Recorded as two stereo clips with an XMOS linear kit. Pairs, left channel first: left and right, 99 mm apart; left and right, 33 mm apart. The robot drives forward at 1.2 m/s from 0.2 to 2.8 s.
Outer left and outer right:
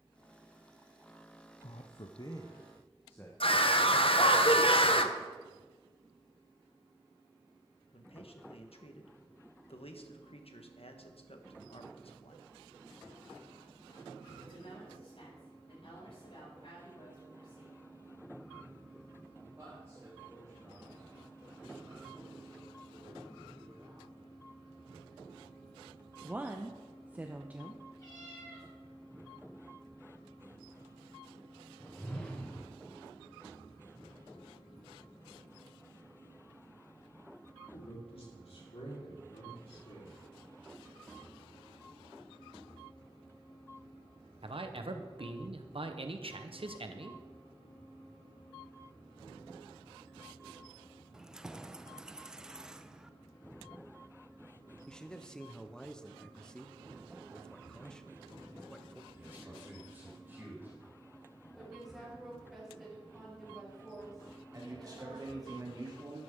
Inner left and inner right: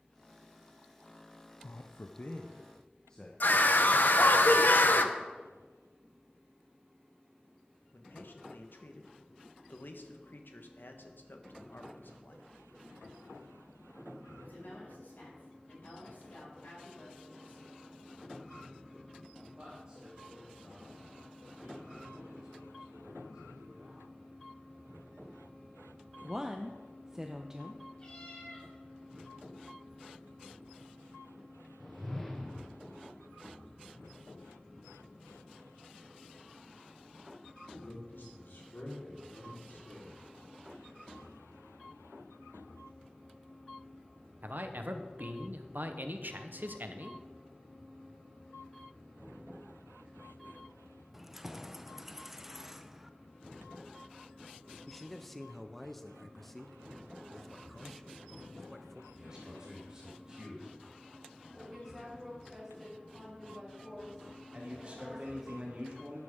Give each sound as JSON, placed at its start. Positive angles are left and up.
{"t": 1.6, "sound": "a man speaking", "side_deg": 75, "distance_m": 0.6}
{"t": 3.4, "sound": "a scream", "side_deg": 65, "distance_m": 1.0}
{"t": 7.9, "sound": "a man speaking", "side_deg": 75, "distance_m": 1.3}
{"t": 14.4, "sound": "a woman speaking", "side_deg": 70, "distance_m": 6.0}
{"t": 19.6, "sound": "a man speaking", "side_deg": -20, "distance_m": 3.5}
{"t": 26.2, "sound": "a woman speaking", "side_deg": -15, "distance_m": 0.7}
{"t": 28.0, "sound": "a cat meowing", "side_deg": 40, "distance_m": 5.5}
{"t": 31.8, "sound": "a whoosh", "side_deg": 10, "distance_m": 1.1}
{"t": 37.7, "sound": "a man speaking", "side_deg": 75, "distance_m": 4.0}
{"t": 44.4, "sound": "a man speaking", "side_deg": -65, "distance_m": 1.0}
{"t": 51.1, "sound": "keys jangling", "side_deg": -10, "distance_m": 0.5}
{"t": 54.9, "sound": "a man speaking", "side_deg": 5, "distance_m": 0.9}
{"t": 59.1, "sound": "a man speaking", "side_deg": -20, "distance_m": 3.5}
{"t": 61.6, "sound": "a woman speaking", "side_deg": 0, "distance_m": 5.5}
{"t": 64.5, "sound": "a man speaking", "side_deg": -40, "distance_m": 3.0}